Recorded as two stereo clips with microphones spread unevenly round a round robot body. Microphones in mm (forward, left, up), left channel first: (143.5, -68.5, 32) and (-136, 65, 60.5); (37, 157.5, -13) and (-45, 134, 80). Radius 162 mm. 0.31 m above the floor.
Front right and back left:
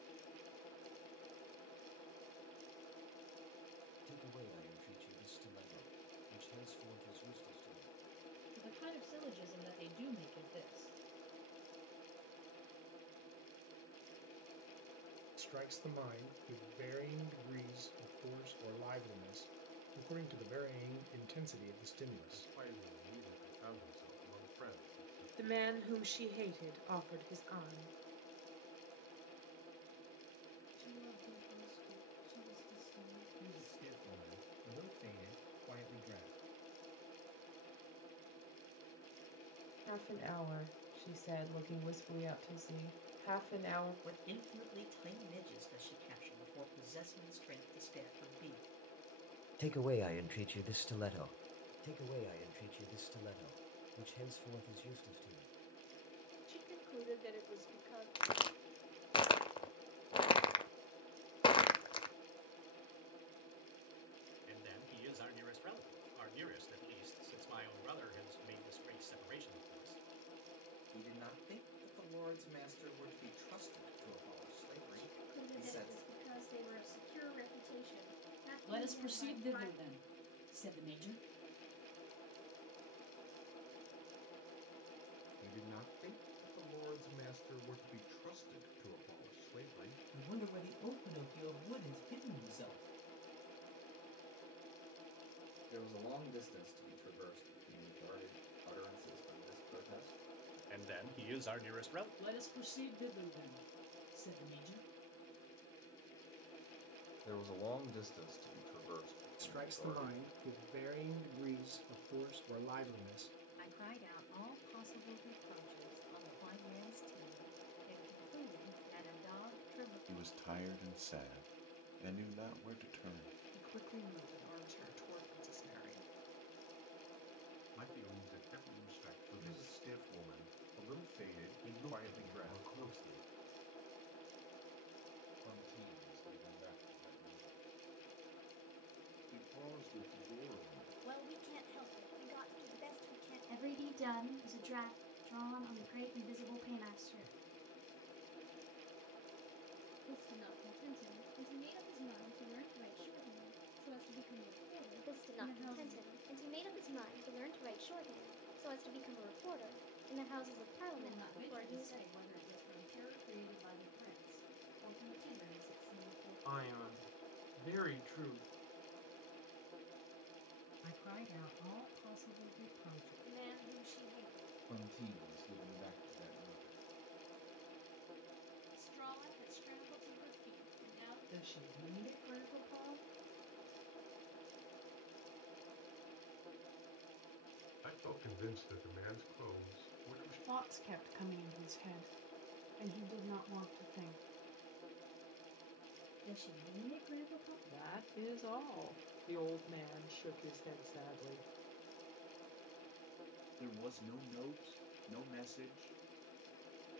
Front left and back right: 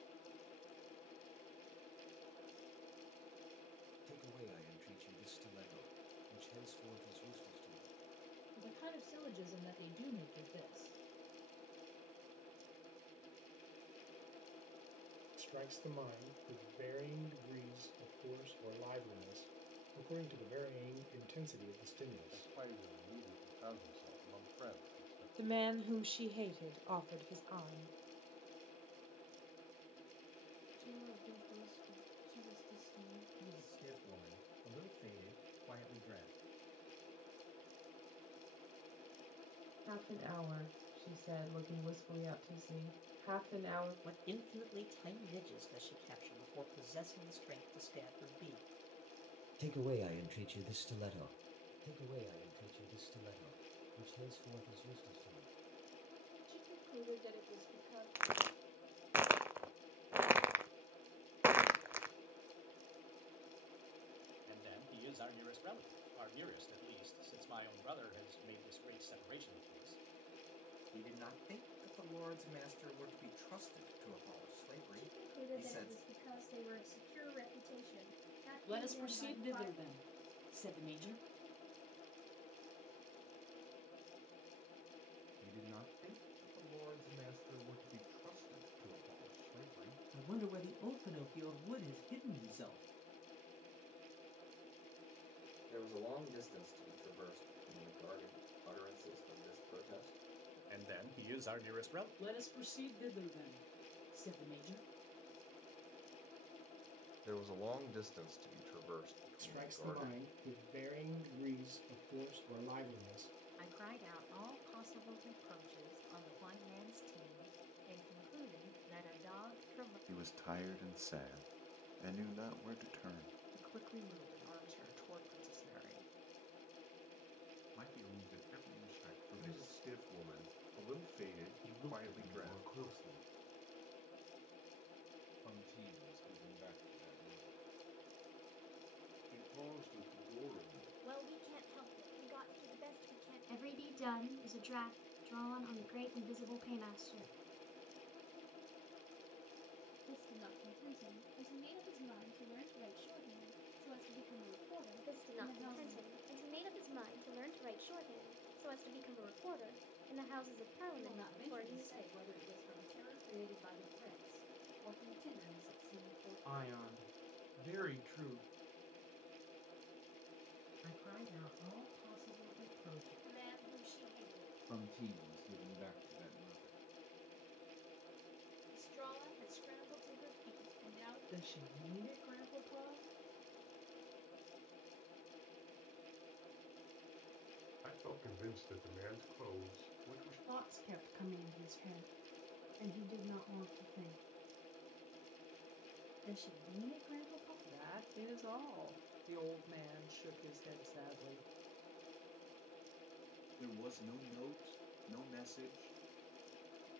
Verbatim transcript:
Take away, I entreat you, this stiletto, which henceforth is useless to me. For the kind of syllogism that they do make is this. Strikes the mind with varying degrees of force or liveliness, according to the varying intensity of the stimulus. Quite as immediately found himself among friends. The man whom she hated offered his arm. She loved him closely. She was distant. He was a stiff woman, a little faded, quietly dressed. Half an hour, she said, looking wistfully out to sea. Half an hour. What infinitely tiny edges does she capture before possessing the strength to stab her beak? Take away, I entreat you, this stiletto. Take away, I entreat you, this stiletto, which henceforth is useless to me. She concluded that it was because... And then he is our nearest relative, our nearest at least, since my own brother has made this great separation, of course. He did not think that the Lords Master were to be trusted to abolish slavery. She concluded he that said, it was because they were of secure reputation. Let us proceed thither, then, said the Major. He did not think that the Lords Master were to be trusted to abolish slavery. I wonder where the old Pinocchio of Wood has hidden himself. There was a long distance to be traversed between the guarded utterances of this protest. And then he is our nearest relative. Let us proceed thither, then, said the Major. There was a long distance to be traversed between Strikes the, the mind with varying degrees of force or liveliness. I cried out all possible reproaches on the blind man's team and concluded that a dog traversed. He was tired and sad and knew not where to turn. He quickly moved an armchair toward Princess Mary. My feelings in every respect for this stiff woman, a little faded, he quietly dressed more closely. Fantine was given back to her beauty. He paused at the door a minute. Well, we can't help it. We got to do the best we can. Every deed done is a draft drawn on the great invisible paymaster. This did not content him, and he made up his mind to learn to write shorthand, so as to become a reporter. This did not content him, and he made up his mind to learn to write shorthand, so as to become a reporter in the Houses of Parliament. I will not venture to say whether it was from terror created by the threats, or from tenderness at seeing poor. I am very true. I cried out all possible reproaches. The man whom she hated. Fantine was given back to that mother. Estralla had scrambled to her feet, and now... Does she mean it, Grandpapa? I felt convinced that the man's clothes, which were... Thoughts kept coming into his head, and he did not want to think. Does she mean it, Grandpapa? That is all. The old man shook his head sadly. There was no note, no message.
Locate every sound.
4.1 s a man speaking: 40° left, 1.6 m
8.6 s a woman speaking: 65° left, 6.5 m
15.4 s a man speaking: 170° left, 1.2 m
22.3 s a man speaking: 115° left, 1.3 m
25.4 s a woman speaking: 110° left, 1.1 m
30.8 s a woman speaking: 25° left, 3.5 m
33.4 s a man speaking: 40° left, 7.5 m
39.9 s a woman speaking: 50° right, 1.6 m
44.0 s a man speaking: 60° left, 7.5 m
49.6 s a man speaking: 90° right, 0.9 m
51.8 s a man speaking: 55° right, 1.0 m
56.5 s a woman speaking: 50° left, 1.1 m
58.1 s a crack: 30° left, 0.5 m
64.5 s a man speaking: 120° left, 1.4 m
70.9 s a man speaking: 55° left, 5.5 m
75.0 s a woman speaking: 30° left, 3 m
78.7 s a woman speaking: 65° left, 2.5 m
85.4 s a man speaking: 25° right, 1.0 m
90.1 s a man speaking: 35° left, 3 m
95.7 s a man speaking: 50° left, 4.5 m
100.7 s a man speaking: 55° left, 1.1 m
102.2 s a woman speaking: 55° left, 5 m
107.2 s a man speaking: 40° left, 1.2 m
109.4 s a man speaking: 175° left, 1.5 m
113.6 s a woman speaking: 20° left, 1.1 m
120.1 s a man speaking: 85° left, 1.3 m
123.5 s a woman speaking: 5° left, 1.1 m
127.8 s a man speaking: 20° left, 4 m
129.4 s a man speaking: 60° left, 1.9 m
131.6 s a man speaking: 60° left, 4 m
135.4 s a man speaking: 50° left, 7.5 m
139.3 s a man speaking: 55° left, 3.5 m
141.0 s a woman speaking: 15° left, 1.6 m
143.5 s a woman speaking: 75° left, 3.5 m
150.1 s a woman speaking: 35° left, 6.5 m
155.1 s a woman speaking: 55° left, 1.1 m
160.9 s a woman speaking: 55° left, 4.5 m
166.4 s a man speaking: 15° right, 1.8 m
170.8 s a woman speaking: 50° right, 2 m
173.2 s a woman speaking: 55° left, 4 m
174.7 s a man speaking: 50° left, 1.9 m
178.7 s a woman speaking: 45° left, 6 m
181.3 s a woman speaking: 60° left, 3.5 m
187.8 s a man speaking: 10° right, 2.5 m
190.5 s a woman speaking: 155° right, 1.0 m
196.2 s a woman speaking: 40° left, 4.5 m
197.7 s a woman speaking: 5° left, 1.1 m
203.6 s a man speaking: 45° left, 4 m